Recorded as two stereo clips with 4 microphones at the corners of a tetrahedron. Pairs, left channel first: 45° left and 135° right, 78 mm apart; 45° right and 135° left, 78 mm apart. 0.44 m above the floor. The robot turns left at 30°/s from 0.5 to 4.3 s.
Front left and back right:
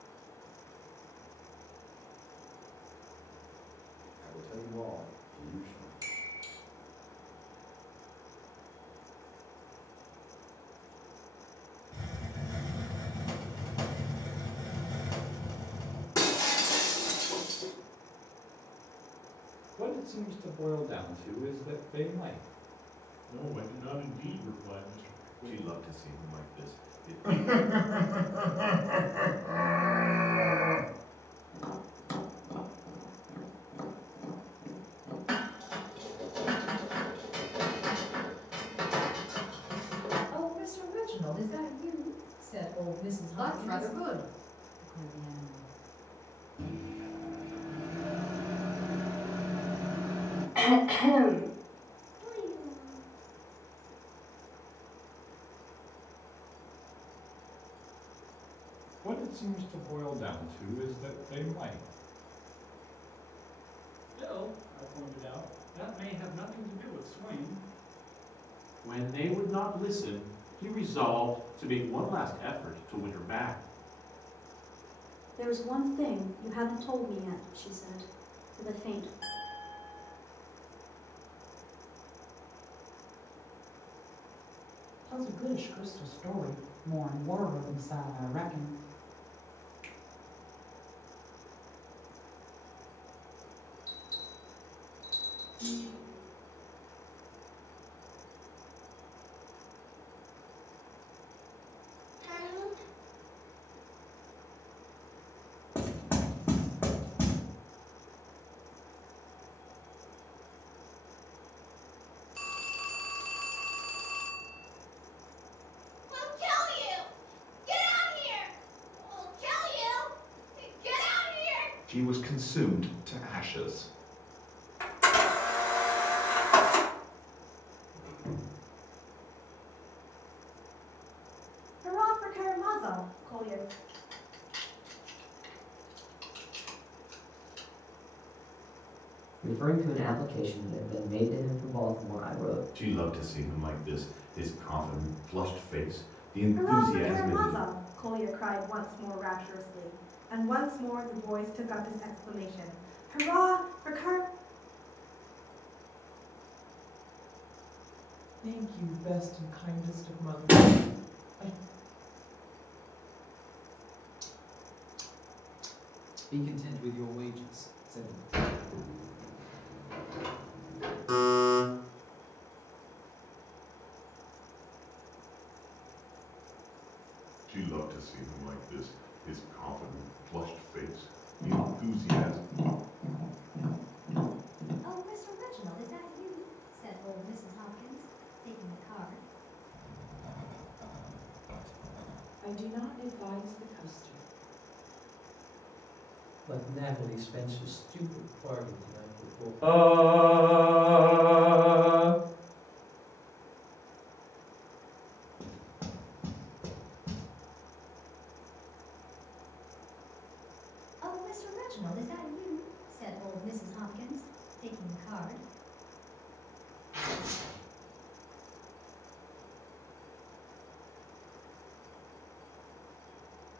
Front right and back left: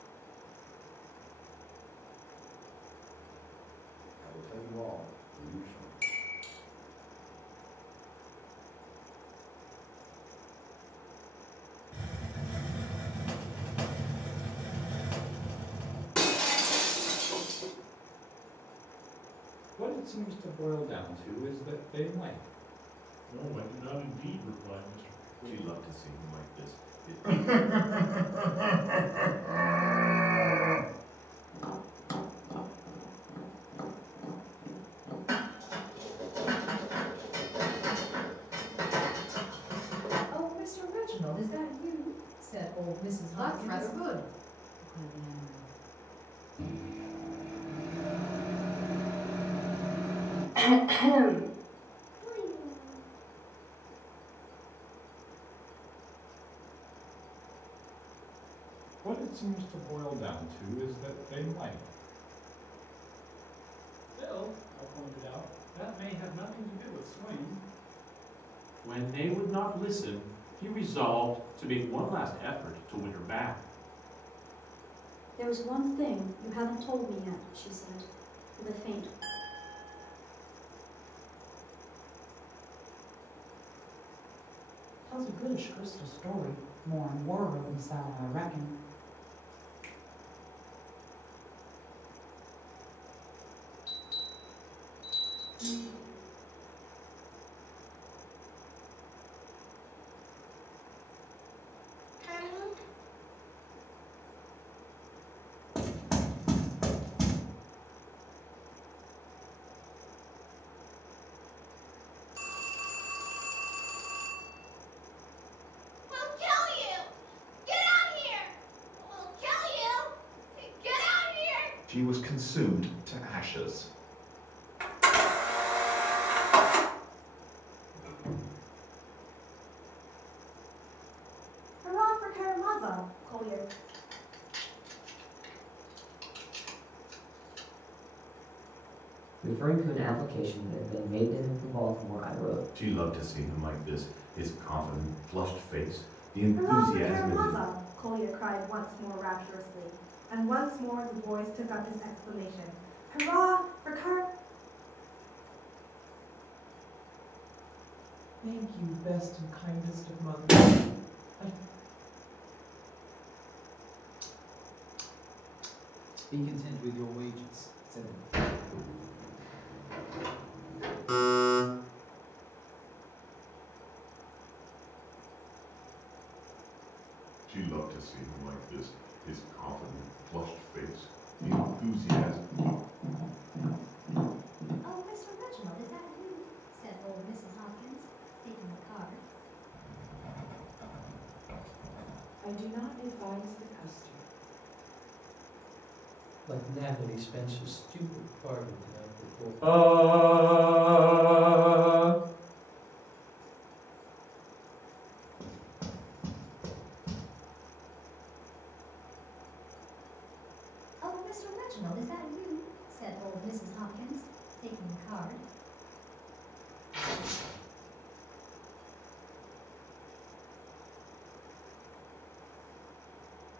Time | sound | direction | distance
4.2 | a man speaking | 5° right | 1.0 m
6.0 | a chime | 110° right | 0.8 m
11.9 | a hiss | 65° left | 1.3 m
16.1 | breaking glass | 30° left | 0.7 m
19.8 | a man speaking | 135° right | 0.8 m
23.3 | a man speaking | 90° left | 1.2 m
25.4 | a man speaking | 90° right | 0.9 m
27.2 | laughter | 175° left | 1.2 m
31.5 | tapping | 5° right | 0.9 m
35.3 | dishes clattering | 150° left | 0.7 m
40.3 | a woman speaking | 160° left | 1.5 m
43.3 | a woman speaking | 170° left | 1.6 m
46.6 | a microwave | 170° left | 1.4 m
50.5 | throat clearing | 165° left | 1.9 m
52.2 | a child speaking | 65° right | 0.8 m
59.0 | a man speaking | 105° left | 0.9 m
64.2 | a man speaking | 60° right | 1.0 m
68.8 | a man speaking | 60° left | 1.0 m
75.4 | a woman speaking | 5° left | 0.9 m
79.2 | a clink | 155° left | 1.4 m
85.1 | a woman speaking | 135° left | 1.5 m
89.8 | a finger snap | 165° left | 0.8 m
93.9 | a bell | 65° left | 1.0 m
95.6 | a clunk | 75° left | 0.7 m
102.2 | a child speaking | 145° right | 0.8 m
105.8 | knocking | 40° left | 0.8 m
112.3 | a phone ringing | 125° left | 0.5 m
116.1 | a shout | 80° left | 1.5 m
121.9 | a man speaking | 105° left | 1.1 m
124.8 | a camera shutter | 80° left | 1.2 m
127.9 | a squeak | 45° left | 1.0 m
131.8 | a woman speaking | 165° left | 1.1 m
133.7 | a crack | 10° left | 1.4 m
139.4 | a man speaking | 110° left | 1.4 m
142.8 | a man speaking | 150° left | 1.2 m
146.6 | a woman speaking | 125° left | 0.9 m
153.2 | a finger snap | 160° right | 0.7 m
158.4 | a woman speaking | 155° left | 1.7 m
160.5 | a door slam | 165° right | 0.6 m
164.2 | ticking | 160° right | 0.7 m
166.3 | a man speaking | 145° left | 0.9 m
168.3 | a sliding door | 155° left | 1.3 m
171.1 | a buzzer | 120° right | 1.1 m
177.5 | a man speaking | 175° right | 1.3 m
181.4 | tapping | 120° left | 1.1 m
184.8 | a woman speaking | 25° left | 1.4 m
189.7 | writing | 165° right | 1.1 m
192.4 | a woman speaking | 15° right | 0.9 m
196.5 | a man speaking | 135° right | 1.2 m
199.6 | singing | 160° left | 1.3 m
205.4 | knocking | 175° left | 0.6 m
211.0 | a woman speaking | 120° left | 1.2 m
216.9 | tearing paper | 160° right | 0.7 m